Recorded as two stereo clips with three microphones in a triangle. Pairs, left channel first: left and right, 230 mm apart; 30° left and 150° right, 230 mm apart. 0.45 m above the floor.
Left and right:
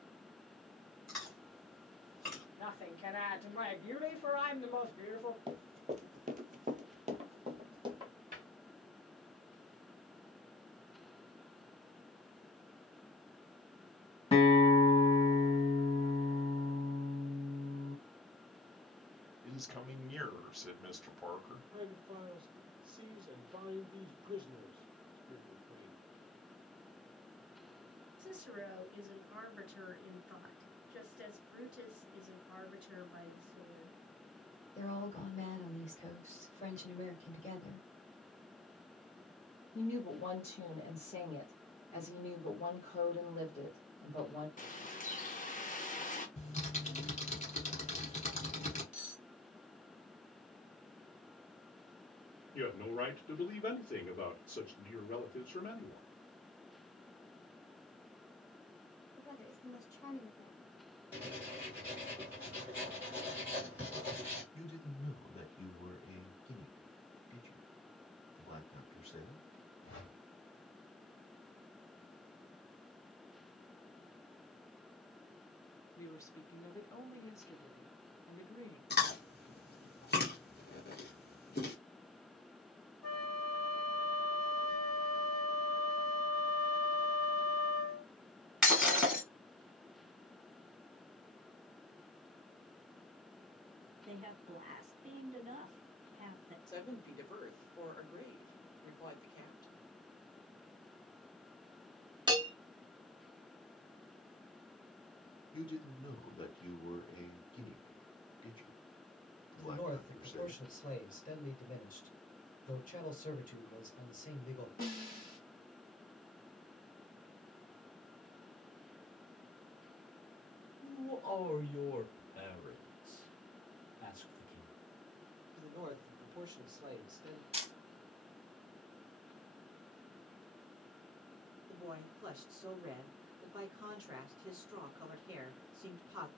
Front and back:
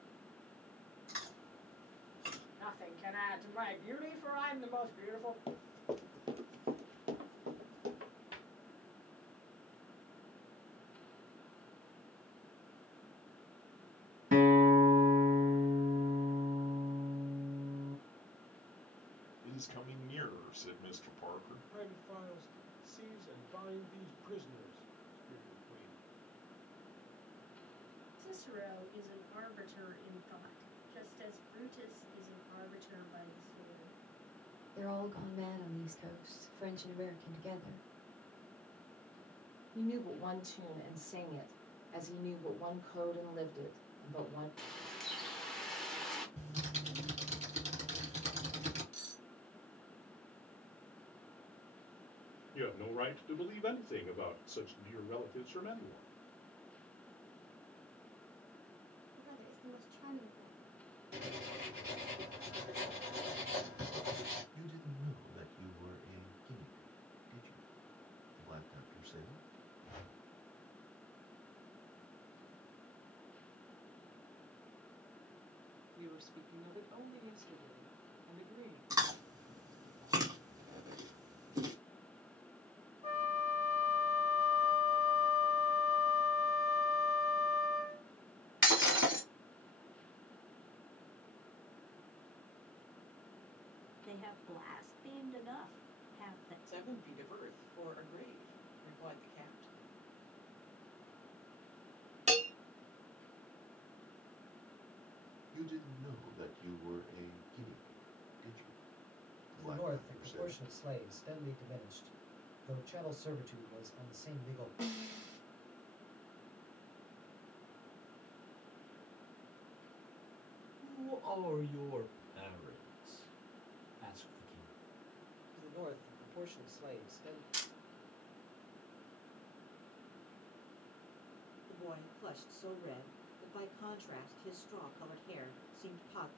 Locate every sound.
1.1 s chewing: straight behind, 1.9 m
2.6 s a woman speaking: 125° left, 1.4 m
5.5 s running footsteps: 30° right, 0.6 m; by 8.1 s 160° right, 1.1 m
8.3 s a cupboard door: 100° right, 1.1 m
14.3 s a guitar: 155° left, 1.4 m
19.4 s a man speaking: straight ahead, 0.9 m
21.7 s a man speaking: 65° right, 0.7 m
28.2 s a woman speaking: 175° right, 2 m
34.8 s a woman speaking: 135° left, 1.7 m
39.8 s a woman speaking: 115° left, 1.1 m
44.6 s a bird: 115° left, 0.7 m
46.4 s typing on a keyboard: 150° left, 1.1 m
48.9 s cutlery clinking: 175° right, 1.8 m
52.5 s a man speaking: 75° left, 1.1 m
59.2 s a woman speaking: 155° left, 1.3 m
61.1 s writing: 170° right, 1.9 m
64.5 s a man speaking: 145° left, 1.6 m
69.8 s a whoosh: 100° left, 1.7 m
76.0 s a woman speaking: 160° left, 0.8 m
78.9 s chewing: 135° left, 1.1 m
83.0 s a flute: straight behind, 1.5 m
88.6 s breaking glass: straight behind, 1.8 m
94.0 s a woman speaking: 65° right, 0.9 m
96.7 s a woman speaking: 35° left, 1.1 m
102.3 s a bell: 140° right, 0.7 m
105.5 s a man speaking: 150° left, 0.9 m
109.6 s a man speaking: 135° left, 1.5 m
114.8 s a snare drum: 100° left, 1.6 m
120.8 s a man speaking: 125° left, 1.5 m
125.6 s a man speaking: 150° right, 1.2 m
127.5 s a camera shutter: 155° right, 0.8 m
131.7 s a man speaking: 15° right, 1.1 m